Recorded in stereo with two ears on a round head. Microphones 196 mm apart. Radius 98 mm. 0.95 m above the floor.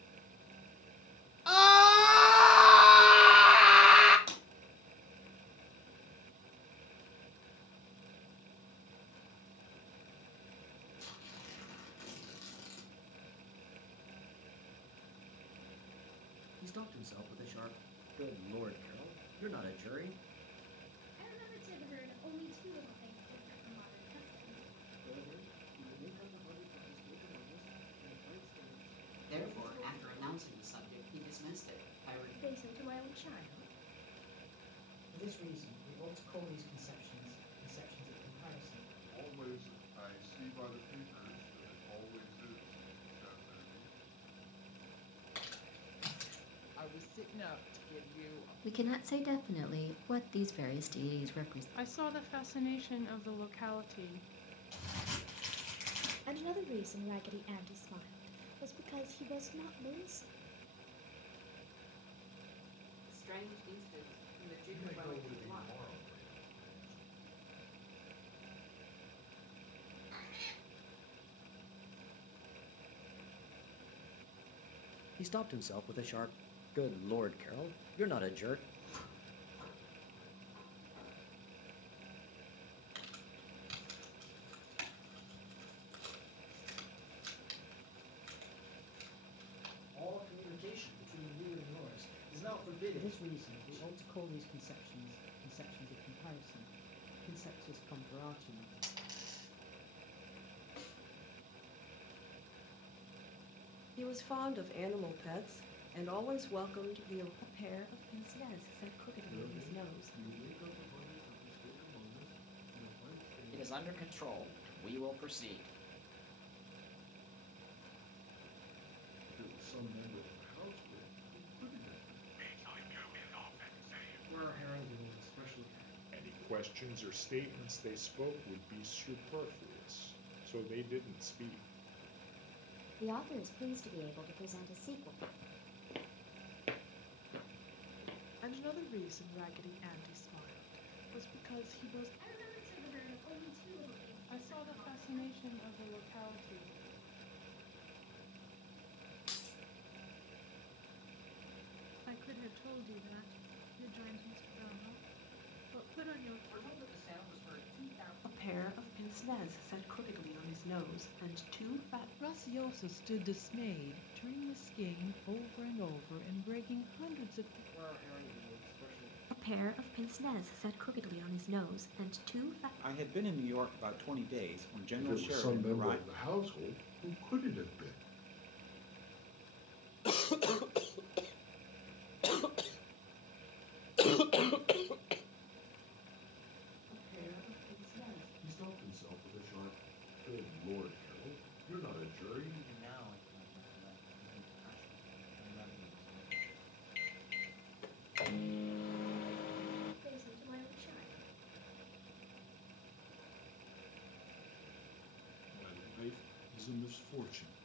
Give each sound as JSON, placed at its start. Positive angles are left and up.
{"t": 1.5, "sound": "a scream", "side_deg": -5, "distance_m": 1.3}
{"t": 4.3, "sound": "breaking glass", "side_deg": -30, "distance_m": 2.5}
{"t": 11.0, "sound": "tearing paper", "side_deg": 15, "distance_m": 2.5}
{"t": 16.6, "sound": "a man speaking", "side_deg": -65, "distance_m": 1.0}
{"t": 21.2, "sound": "a woman speaking", "side_deg": -35, "distance_m": 1.6}
{"t": 25.0, "sound": "a man speaking", "side_deg": -30, "distance_m": 1.6}
{"t": 29.3, "sound": "a woman speaking", "side_deg": -85, "distance_m": 2.5}
{"t": 32.4, "sound": "a woman speaking", "side_deg": 55, "distance_m": 1.3}
{"t": 35.1, "sound": "a man speaking", "side_deg": -15, "distance_m": 3.5}
{"t": 38.9, "sound": "a man speaking", "side_deg": 5, "distance_m": 5.0}
{"t": 45.4, "sound": "crumpling", "side_deg": 10, "distance_m": 4.5}
{"t": 46.8, "sound": "a woman speaking", "side_deg": 40, "distance_m": 0.7}
{"t": 48.6, "sound": "a woman speaking", "side_deg": 55, "distance_m": 0.9}
{"t": 51.8, "sound": "a woman speaking", "side_deg": 50, "distance_m": 0.6}
{"t": 54.7, "sound": "a crack", "side_deg": -5, "distance_m": 5.0}
{"t": 56.3, "sound": "a woman speaking", "side_deg": -30, "distance_m": 0.6}
{"t": 63.1, "sound": "a woman speaking", "side_deg": -15, "distance_m": 3.0}
{"t": 64.7, "sound": "a man speaking", "side_deg": 20, "distance_m": 1.7}
{"t": 70.1, "sound": "a cat meowing", "side_deg": -45, "distance_m": 0.9}
{"t": 75.2, "sound": "a man speaking", "side_deg": 35, "distance_m": 0.6}
{"t": 78.7, "sound": "a cupboard door", "side_deg": 25, "distance_m": 5.0}
{"t": 83.0, "sound": "crumpling", "side_deg": -70, "distance_m": 2.5}
{"t": 89.9, "sound": "a man speaking", "side_deg": -10, "distance_m": 2.5}
{"t": 92.9, "sound": "a man speaking", "side_deg": 15, "distance_m": 0.7}
{"t": 98.8, "sound": "a dropped coin", "side_deg": -20, "distance_m": 2.5}
{"t": 100.8, "sound": "a snare drum", "side_deg": 45, "distance_m": 1.3}
{"t": 104.0, "sound": "a woman speaking", "side_deg": 0, "distance_m": 1.1}
{"t": 107.4, "sound": "a woman speaking", "side_deg": 40, "distance_m": 1.0}
{"t": 109.3, "sound": "a man speaking", "side_deg": 30, "distance_m": 3.0}
{"t": 113.5, "sound": "a man speaking", "side_deg": -5, "distance_m": 1.3}
{"t": 119.3, "sound": "a man speaking", "side_deg": -65, "distance_m": 1.4}
{"t": 122.4, "sound": "whispering", "side_deg": -10, "distance_m": 0.7}
{"t": 124.3, "sound": "a man speaking", "side_deg": -55, "distance_m": 1.6}
{"t": 126.1, "sound": "a man speaking", "side_deg": -40, "distance_m": 0.9}
{"t": 133.0, "sound": "a woman speaking", "side_deg": 5, "distance_m": 1.0}
{"t": 135.2, "sound": "footsteps", "side_deg": 20, "distance_m": 1.4}
{"t": 138.4, "sound": "a woman speaking", "side_deg": 45, "distance_m": 0.7}
{"t": 142.2, "sound": "a woman speaking", "side_deg": -5, "distance_m": 5.0}
{"t": 144.3, "sound": "a woman speaking", "side_deg": 25, "distance_m": 1.1}
{"t": 149.3, "sound": "keys jangling", "side_deg": 25, "distance_m": 1.8}
{"t": 152.1, "sound": "a woman speaking", "side_deg": -50, "distance_m": 0.6}
{"t": 156.5, "sound": "a man speaking", "side_deg": 5, "distance_m": 5.0}
{"t": 158.2, "sound": "a woman speaking", "side_deg": 75, "distance_m": 1.3}
{"t": 162.2, "sound": "a woman speaking", "side_deg": 40, "distance_m": 0.5}
{"t": 167.7, "sound": "a man speaking", "side_deg": -5, "distance_m": 1.1}
{"t": 169.3, "sound": "a woman speaking", "side_deg": -65, "distance_m": 0.7}
{"t": 172.8, "sound": "a man speaking", "side_deg": -30, "distance_m": 0.8}
{"t": 175.0, "sound": "a man speaking", "side_deg": -5, "distance_m": 2.5}
{"t": 180.1, "sound": "a cough", "side_deg": 25, "distance_m": 0.5}
{"t": 186.9, "sound": "a woman speaking", "side_deg": 25, "distance_m": 4.0}
{"t": 188.4, "sound": "a man speaking", "side_deg": 10, "distance_m": 4.5}
{"t": 192.5, "sound": "a man speaking", "side_deg": 0, "distance_m": 5.0}
{"t": 196.3, "sound": "a microwave", "side_deg": 40, "distance_m": 0.6}
{"t": 200.0, "sound": "a woman speaking", "side_deg": -40, "distance_m": 1.1}
{"t": 205.5, "sound": "a man speaking", "side_deg": 40, "distance_m": 0.9}